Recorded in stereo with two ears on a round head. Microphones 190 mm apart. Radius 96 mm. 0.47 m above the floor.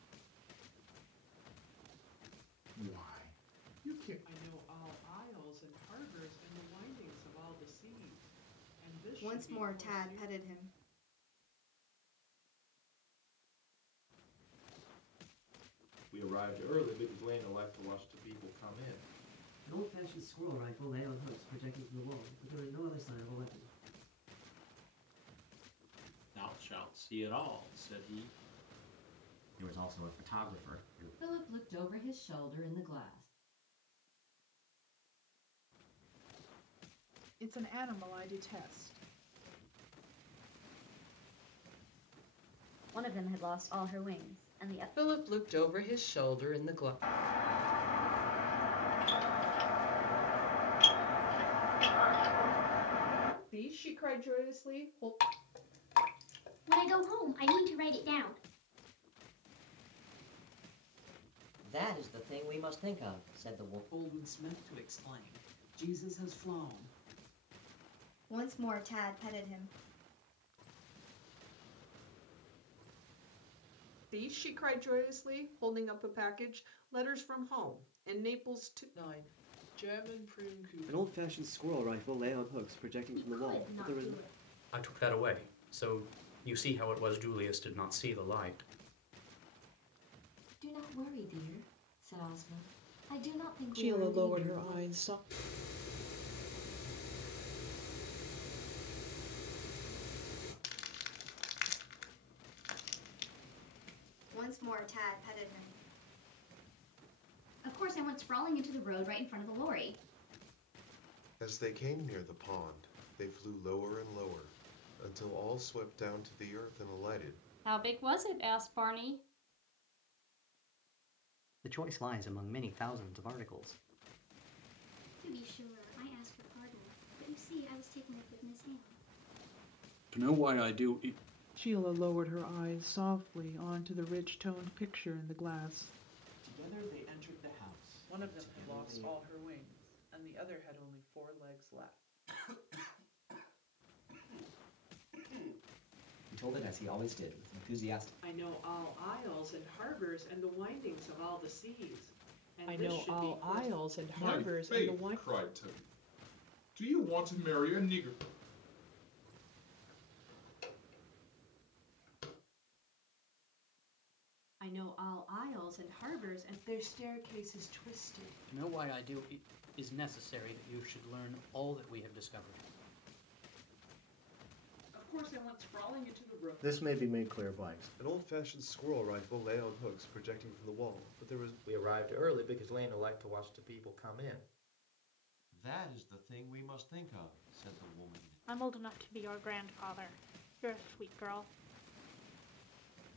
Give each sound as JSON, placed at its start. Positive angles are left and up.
{"t": 2.8, "sound": "a man speaking", "side_deg": -30, "distance_m": 3.0}
{"t": 4.2, "sound": "a woman speaking", "side_deg": 25, "distance_m": 4.5}
{"t": 9.2, "sound": "a woman speaking", "side_deg": 40, "distance_m": 1.5}
{"t": 16.1, "sound": "a man speaking", "side_deg": 35, "distance_m": 3.5}
{"t": 19.7, "sound": "a man speaking", "side_deg": 65, "distance_m": 3.0}
{"t": 26.4, "sound": "a man speaking", "side_deg": 35, "distance_m": 3.0}
{"t": 29.6, "sound": "a man speaking", "side_deg": -45, "distance_m": 4.5}
{"t": 31.2, "sound": "a woman speaking", "side_deg": 15, "distance_m": 4.0}
{"t": 37.4, "sound": "a woman speaking", "side_deg": -20, "distance_m": 1.1}
{"t": 42.9, "sound": "a woman speaking", "side_deg": -10, "distance_m": 2.0}
{"t": 45.0, "sound": "a woman speaking", "side_deg": 45, "distance_m": 1.6}
{"t": 47.0, "sound": "a doorbell", "side_deg": 35, "distance_m": 3.5}
{"t": 53.5, "sound": "a woman speaking", "side_deg": 35, "distance_m": 2.0}
{"t": 55.2, "sound": "dripping", "side_deg": 50, "distance_m": 2.0}
{"t": 56.7, "sound": "a woman speaking", "side_deg": 50, "distance_m": 4.0}
{"t": 61.6, "sound": "a man speaking", "side_deg": -30, "distance_m": 2.0}
{"t": 63.9, "sound": "a woman speaking", "side_deg": 50, "distance_m": 3.0}
{"t": 68.3, "sound": "a woman speaking", "side_deg": 25, "distance_m": 3.0}
{"t": 74.1, "sound": "a woman speaking", "side_deg": -60, "distance_m": 1.6}
{"t": 79.0, "sound": "a woman speaking", "side_deg": 45, "distance_m": 1.7}
{"t": 80.9, "sound": "a man speaking", "side_deg": -35, "distance_m": 0.8}
{"t": 83.2, "sound": "a woman speaking", "side_deg": 80, "distance_m": 5.0}
{"t": 84.7, "sound": "a man speaking", "side_deg": 50, "distance_m": 1.9}
{"t": 90.6, "sound": "a woman speaking", "side_deg": 15, "distance_m": 4.0}
{"t": 93.8, "sound": "a woman speaking", "side_deg": -30, "distance_m": 0.9}
{"t": 95.3, "sound": "a hiss", "side_deg": 45, "distance_m": 6.0}
{"t": 100.6, "sound": "crumpling", "side_deg": 50, "distance_m": 1.6}
{"t": 104.3, "sound": "a woman speaking", "side_deg": 55, "distance_m": 4.5}
{"t": 107.6, "sound": "a woman speaking", "side_deg": 35, "distance_m": 4.5}
{"t": 111.4, "sound": "a man speaking", "side_deg": 50, "distance_m": 1.8}
{"t": 117.7, "sound": "a woman speaking", "side_deg": -30, "distance_m": 1.4}
{"t": 121.6, "sound": "a man speaking", "side_deg": 5, "distance_m": 1.1}
{"t": 125.2, "sound": "a woman speaking", "side_deg": 45, "distance_m": 5.5}
{"t": 130.1, "sound": "a man speaking", "side_deg": -25, "distance_m": 1.0}
{"t": 131.6, "sound": "a woman speaking", "side_deg": -5, "distance_m": 0.9}
{"t": 136.4, "sound": "a man speaking", "side_deg": -60, "distance_m": 2.5}
{"t": 138.1, "sound": "a woman speaking", "side_deg": -45, "distance_m": 1.9}
{"t": 142.3, "sound": "a cough", "side_deg": -40, "distance_m": 4.5}
{"t": 146.3, "sound": "a man speaking", "side_deg": 25, "distance_m": 3.5}
{"t": 148.2, "sound": "a woman speaking", "side_deg": 50, "distance_m": 5.5}
{"t": 152.7, "sound": "a woman speaking", "side_deg": -30, "distance_m": 1.1}
{"t": 154.2, "sound": "a man speaking", "side_deg": 35, "distance_m": 4.0}
{"t": 158.2, "sound": "a rattle", "side_deg": 45, "distance_m": 2.5}
{"t": 164.6, "sound": "a woman speaking", "side_deg": -55, "distance_m": 3.0}
{"t": 166.7, "sound": "a woman speaking", "side_deg": 10, "distance_m": 4.0}
{"t": 168.5, "sound": "a man speaking", "side_deg": 25, "distance_m": 1.3}
{"t": 174.9, "sound": "a woman speaking", "side_deg": 45, "distance_m": 6.0}
{"t": 176.6, "sound": "a man speaking", "side_deg": -15, "distance_m": 1.4}
{"t": 178.0, "sound": "a man speaking", "side_deg": 50, "distance_m": 1.3}
{"t": 181.7, "sound": "a man speaking", "side_deg": -55, "distance_m": 1.9}
{"t": 185.5, "sound": "a man speaking", "side_deg": 75, "distance_m": 2.5}
{"t": 188.5, "sound": "a woman speaking", "side_deg": 10, "distance_m": 0.8}